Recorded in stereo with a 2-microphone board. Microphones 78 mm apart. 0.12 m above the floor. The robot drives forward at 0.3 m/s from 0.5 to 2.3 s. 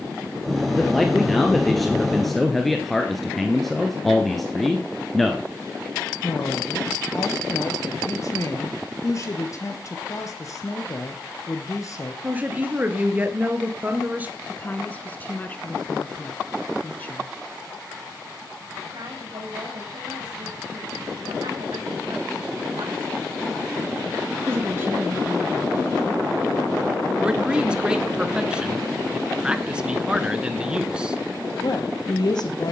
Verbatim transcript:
Is it likely now that they should have been so heavy at heart as to hang themselves, all these three? No. Moreover, all felt that each man who should attempt to cross the snow belt would do so. Or should either of you yet know the thunderous Hippopotamus was too much for the delicate creature? Isabel, you know For a degree is great perfection. Practice be harder than the use. What? The use of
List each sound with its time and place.
0.8 s a man speaking: centre (ahead or behind), 1.9 m
6.2 s a woman speaking: 40° left (ahead or behind), 3 m
12.2 s a woman speaking: 20° right (ahead or behind), 2.5 m
14.5 s a woman speaking: 20° left (ahead or behind), 1.5 m
18.9 s a woman speaking: 70° right (ahead or behind), 8.5 m
24.5 s a woman speaking: 30° right (ahead or behind), 1.3 m
27.2 s a man speaking: 15° right (ahead or behind), 1.6 m
31.6 s a woman speaking: 60° left (ahead or behind), 2.5 m